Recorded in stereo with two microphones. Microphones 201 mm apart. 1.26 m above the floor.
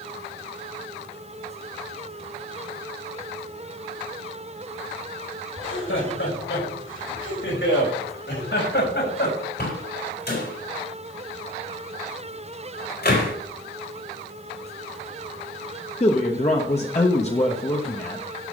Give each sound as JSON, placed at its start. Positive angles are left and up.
{"t": 5.6, "sound": "laughter", "side_deg": 80, "distance_m": 6.0}
{"t": 9.6, "sound": "a door slam", "side_deg": 55, "distance_m": 4.0}
{"t": 16.0, "sound": "a man speaking", "side_deg": 30, "distance_m": 1.2}